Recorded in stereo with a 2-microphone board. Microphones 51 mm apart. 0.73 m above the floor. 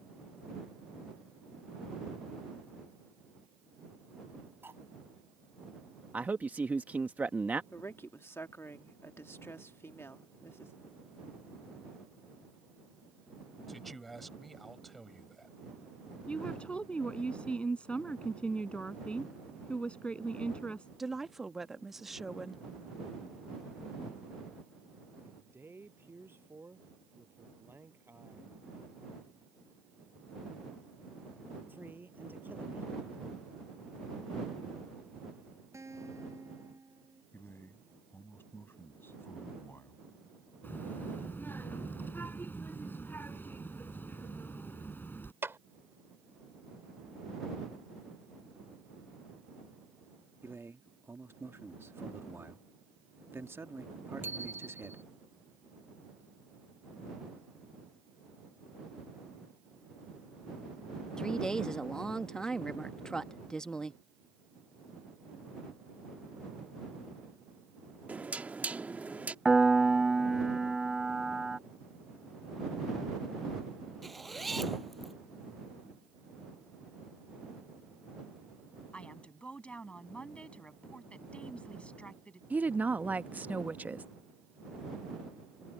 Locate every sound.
4.6 s cutlery clinking: 50° right (ahead or behind)
6.1 s a man speaking: 35° right (ahead or behind)
7.7 s a woman speaking: 55° left (ahead or behind)
13.7 s a man speaking: centre (ahead or behind)
16.3 s a woman speaking: 20° left (ahead or behind)
21.0 s a woman speaking: 5° right (ahead or behind)
25.2 s a man speaking: 50° right (ahead or behind)
31.7 s a man speaking: 45° right (ahead or behind)
35.7 s a guitar: 90° right
37.3 s a man speaking: 50° left (ahead or behind)
40.6 s a child speaking: 45° left (ahead or behind)
45.4 s a clap: 55° right (ahead or behind)
50.4 s a man speaking: 55° right (ahead or behind)
54.2 s a bicycle bell: 50° right (ahead or behind)
61.2 s a woman speaking: 15° left (ahead or behind)
68.1 s knocking: 30° right (ahead or behind)
69.5 s a piano: 10° right (ahead or behind)
74.0 s a zipper: centre (ahead or behind)
78.9 s a woman speaking: 20° left (ahead or behind)
82.5 s a woman speaking: 35° right (ahead or behind)